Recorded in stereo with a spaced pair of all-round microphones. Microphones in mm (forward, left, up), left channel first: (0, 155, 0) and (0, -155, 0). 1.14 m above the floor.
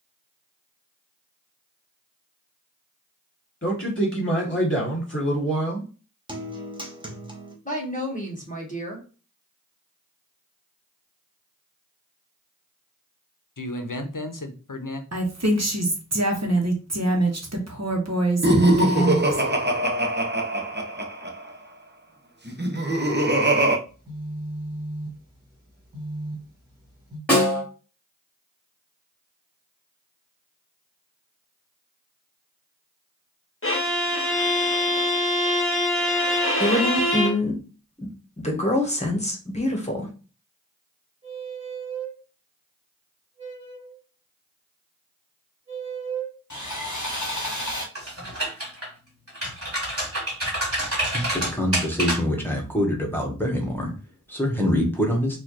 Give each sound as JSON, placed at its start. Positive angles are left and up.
{"t": 3.6, "sound": "a man speaking", "side_deg": 40, "distance_m": 1.9}
{"t": 6.3, "sound": "a guitar", "side_deg": -15, "distance_m": 0.8}
{"t": 7.7, "sound": "a woman speaking", "side_deg": 25, "distance_m": 1.2}
{"t": 13.6, "sound": "a man speaking", "side_deg": 80, "distance_m": 0.6}
{"t": 15.1, "sound": "a woman speaking", "side_deg": -55, "distance_m": 0.9}
{"t": 18.4, "sound": "laughter", "side_deg": -35, "distance_m": 0.7}
{"t": 23.9, "sound": "a phone buzzing", "side_deg": -15, "distance_m": 2.0}
{"t": 27.3, "sound": "a snare drum", "side_deg": 5, "distance_m": 1.7}
{"t": 33.6, "sound": "a violin", "side_deg": 40, "distance_m": 1.0}
{"t": 36.6, "sound": "a woman speaking", "side_deg": 20, "distance_m": 1.0}
{"t": 41.2, "sound": "a squeak", "side_deg": -45, "distance_m": 2.0}
{"t": 46.5, "sound": "sawing", "side_deg": 65, "distance_m": 1.0}
{"t": 48.0, "sound": "typing on a keyboard", "side_deg": -45, "distance_m": 1.7}
{"t": 51.1, "sound": "a man speaking", "side_deg": 5, "distance_m": 0.9}